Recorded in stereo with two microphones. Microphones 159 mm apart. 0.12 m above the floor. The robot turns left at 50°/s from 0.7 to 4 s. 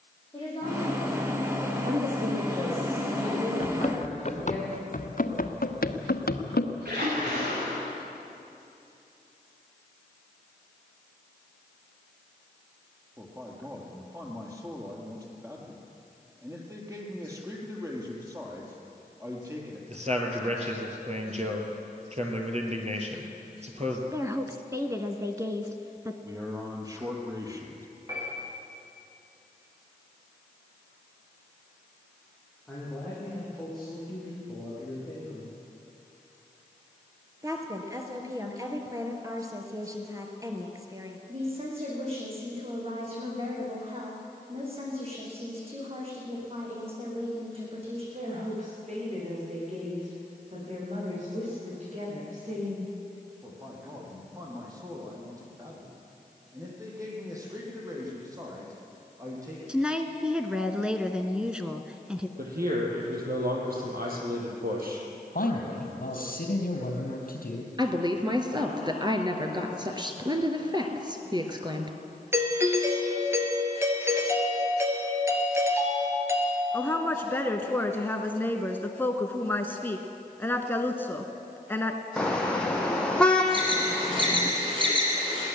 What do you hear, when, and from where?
0.3 s a woman speaking: 35° left, 7 m; by 1.7 s 20° right, 7 m
1.8 s a woman speaking: 90° right, 7.5 m; by 4.6 s 165° left, 7.5 m
3.6 s running footsteps: 60° left (ahead or behind), 2 m; by 6.7 s 85° left, 1.8 m
6.8 s a splash: 80° right, 9.5 m
13.2 s a man speaking: 20° right (ahead or behind), 3.5 m
19.9 s a man speaking: 45° right (ahead or behind), 3 m
24.1 s a woman speaking: 20° right (ahead or behind), 1.2 m
26.2 s a man speaking: 20° right (ahead or behind), 3.5 m
28.1 s a piano: 20° right (ahead or behind), 9 m
32.7 s a man speaking: centre (ahead or behind), 6 m
37.4 s a woman speaking: 20° right (ahead or behind), 2.5 m
41.3 s a woman speaking: 40° right (ahead or behind), 6.5 m
48.1 s a woman speaking: 45° right (ahead or behind), 10 m
53.4 s a man speaking: 20° right (ahead or behind), 5 m
59.7 s a woman speaking: 5° right (ahead or behind), 1.1 m
62.4 s a man speaking: 70° right (ahead or behind), 4 m
65.3 s a man speaking: 65° left (ahead or behind), 3.5 m
67.8 s a woman speaking: 25° right (ahead or behind), 2 m
72.3 s a doorbell: 15° right (ahead or behind), 2.5 m
76.7 s a woman speaking: 10° left (ahead or behind), 1.2 m
82.2 s a car horn: 5° left (ahead or behind), 2.5 m
83.5 s an alarm: 35° right (ahead or behind), 5 m